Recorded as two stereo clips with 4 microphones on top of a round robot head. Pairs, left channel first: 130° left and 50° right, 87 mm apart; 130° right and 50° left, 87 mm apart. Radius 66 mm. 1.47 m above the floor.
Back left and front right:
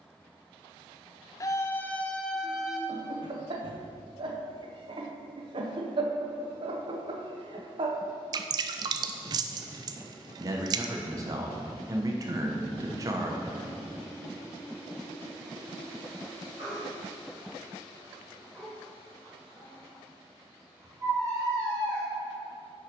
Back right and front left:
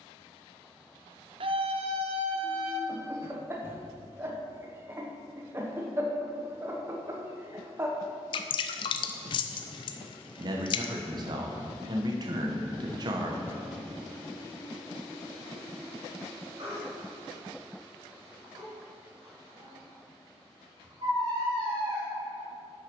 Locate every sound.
1.4 s a scream: 75° left, 0.9 m; by 2.8 s 35° left, 1.5 m
2.9 s laughter: 15° right, 1.0 m
8.3 s dripping: 95° right, 0.6 m
10.4 s a man speaking: 5° left, 1.0 m
16.6 s a baby crying: 5° left, 3.5 m